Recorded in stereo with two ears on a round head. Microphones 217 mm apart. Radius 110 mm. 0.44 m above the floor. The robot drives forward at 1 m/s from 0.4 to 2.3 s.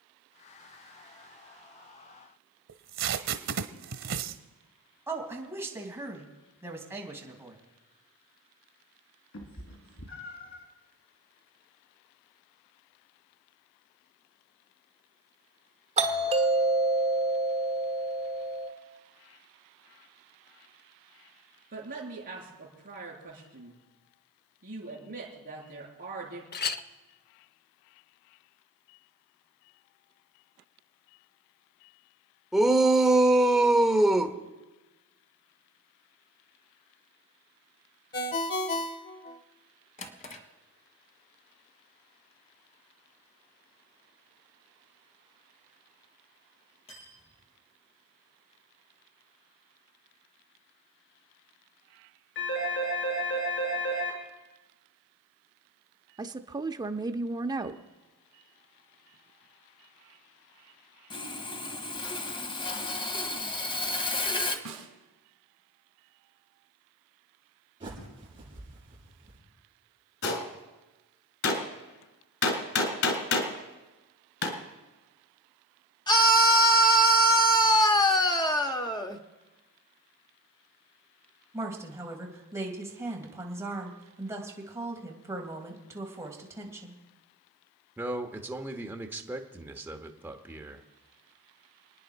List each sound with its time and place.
2.7 s tape being pulled: 70° right (ahead or behind), 1.1 m
5.1 s a man speaking: 10° right (ahead or behind), 2.5 m
9.3 s a cat meowing: 60° left (ahead or behind), 3 m
16.0 s a doorbell: 30° right (ahead or behind), 1.5 m
21.7 s a man speaking: 40° right (ahead or behind), 5.5 m
26.5 s a clink: 40° left (ahead or behind), 0.7 m
32.5 s a shout: centre (ahead or behind), 1.2 m
38.1 s a ringtone: 40° left (ahead or behind), 1.0 m
40.0 s a drawer: 30° left (ahead or behind), 1.5 m
46.9 s cutlery clinking: 25° left (ahead or behind), 6 m
52.4 s a phone ringing: 50° left (ahead or behind), 5 m
56.2 s a woman speaking: 15° right (ahead or behind), 0.7 m
61.1 s sawing: 20° left (ahead or behind), 1.4 m
64.7 s a snare drum: 65° right (ahead or behind), 4 m
67.8 s a bird: 20° right (ahead or behind), 8.5 m
70.2 s a gunshot: 60° left (ahead or behind), 2.5 m
76.1 s a scream: 15° left (ahead or behind), 0.9 m
81.5 s a woman speaking: 10° right (ahead or behind), 2.5 m
88.0 s a man speaking: 10° right (ahead or behind), 1.1 m